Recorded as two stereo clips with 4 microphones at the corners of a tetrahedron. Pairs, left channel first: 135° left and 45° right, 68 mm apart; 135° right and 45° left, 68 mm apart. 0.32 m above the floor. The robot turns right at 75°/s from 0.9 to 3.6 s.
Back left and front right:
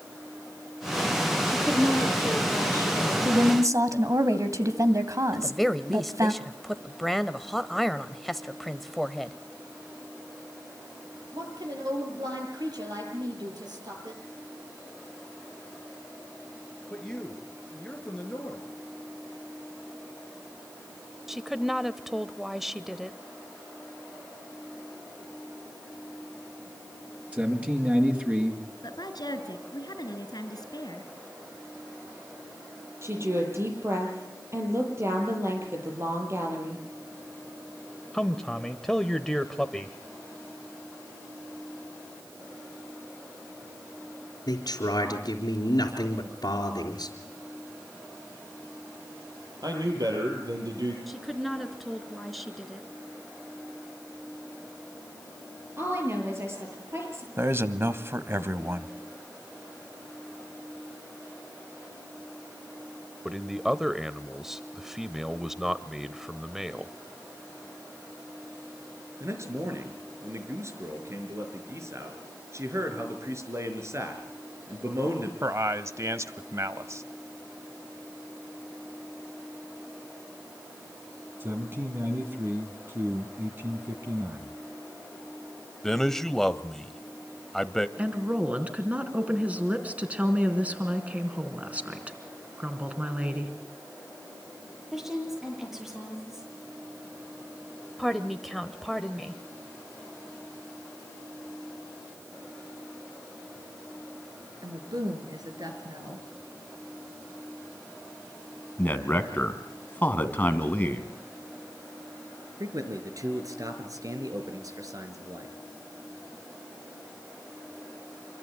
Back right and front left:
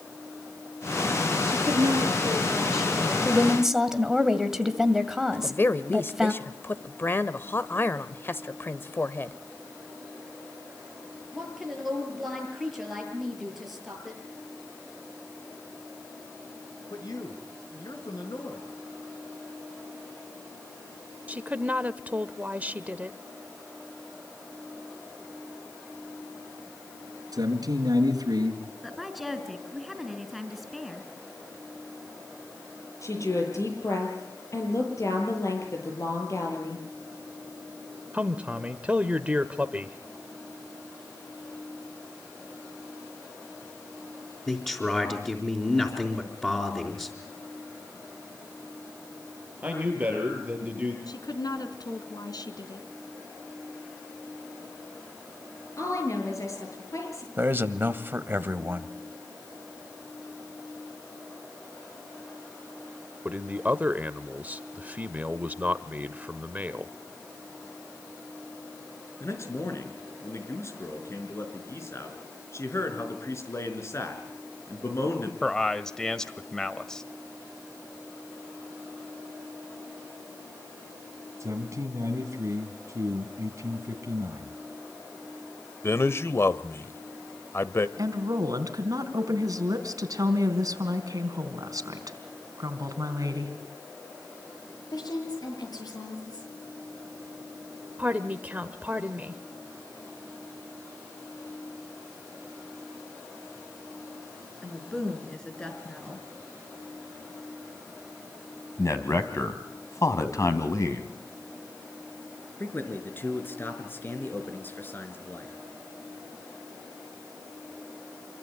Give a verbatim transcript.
The women sought an orator to defend their cause. At the very least, they should have put the brand of a hot iron on Hester Prynne's forehead. What can an old blind creature like me do to stop it? But you, you're from the north. She could not have told why she did it. seventeen ninety-three. But by Jove, Dick, we haven't any time to spare. She drew a deep breath and looked down the length of the long gallery. Come, Tommy, tell your dear Cluppy. They try to give me nothing but farthings. I knew better than to do... She could not have told why she did it. All I know is I slept quite... There is enough for everyone. But in the other animals, the female was not made from the male. The next morning, when the goose girl came to let the geese out, she heard how the priest lay in the sack, and bemoaned him. Her eyes danced with malice. seventeen ninety-three to eighteen fifty-nine. Then as you love me, I beg... And Roland could not open his lips to tell me of this when I came home last night, grumbled my lady. Christians and exercises. Pardon me, Count, pardon me. And a boom is a death knell. Ned Rector thought it time to leave. Frequently, the two would stop and scan the openings for signs of life.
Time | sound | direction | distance
1.4 | a woman speaking | 25° left | 6 m
3.2 | a woman speaking | 65° right | 2 m
5.3 | a woman speaking | 140° right | 1.1 m
11.3 | a woman speaking | 40° right | 7.5 m
16.9 | a man speaking | 145° right | 4.5 m
21.3 | a woman speaking | 35° left | 0.8 m
27.3 | a man speaking | 25° left | 4.5 m
28.8 | a woman speaking | 135° left | 3.5 m
33.0 | a woman speaking | 95° right | 8 m
38.1 | a man speaking | 65° left | 1.1 m
44.5 | a man speaking | 150° left | 3.5 m
49.6 | a man speaking | 25° right | 7.5 m
51.1 | a woman speaking | 135° right | 3 m
55.8 | a woman speaking | 95° right | 7.5 m
57.4 | a man speaking | 5° right | 1.4 m
63.2 | a man speaking | 30° left | 0.9 m
69.2 | a man speaking | 90° right | 4.5 m
75.4 | a man speaking | 55° right | 1.4 m
81.4 | a man speaking | 10° left | 2.5 m
85.8 | a man speaking | 145° right | 1.1 m
88.0 | a woman speaking | 25° left | 3.5 m
94.9 | a woman speaking | 130° right | 9 m
98.0 | a woman speaking | 45° left | 1.1 m
104.6 | a woman speaking | 60° right | 5 m
108.8 | a man speaking | 165° right | 2.5 m
112.6 | a man speaking | 75° right | 4 m